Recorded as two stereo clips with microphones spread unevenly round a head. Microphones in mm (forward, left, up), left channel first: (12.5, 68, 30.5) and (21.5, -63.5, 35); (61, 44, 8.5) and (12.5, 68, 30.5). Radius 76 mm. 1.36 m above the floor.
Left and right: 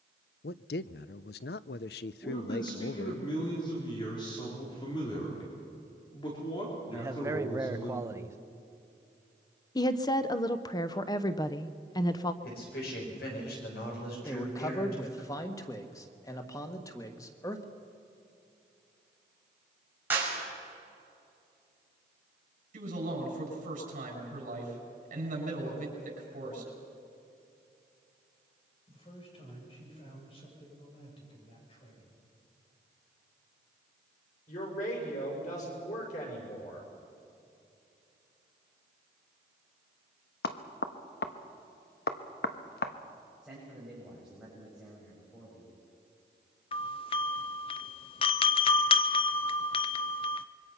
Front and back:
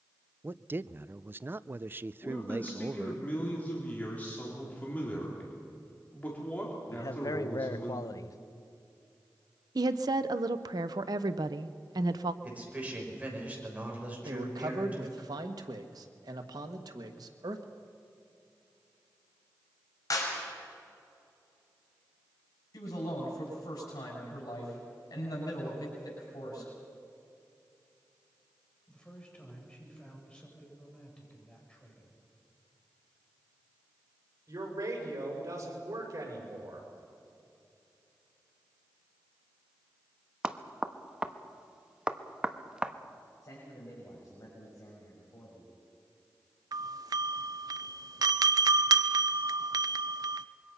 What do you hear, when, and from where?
0.4 s a man speaking: 105° left, 0.5 m
2.2 s a man speaking: 35° left, 4 m
6.9 s a man speaking: 15° right, 1.0 m
9.8 s a woman speaking: 155° left, 0.8 m
12.4 s a man speaking: 95° left, 6.5 m
14.2 s a man speaking: 160° left, 1.5 m
20.1 s a clap: 10° right, 6 m
22.7 s a man speaking: 55° right, 7 m
28.9 s a man speaking: 45° left, 8 m
34.5 s a man speaking: 130° left, 6.5 m
40.4 s knocking: 90° left, 1.1 m
43.4 s a man speaking: straight ahead, 6 m
46.7 s a doorbell: 145° left, 0.6 m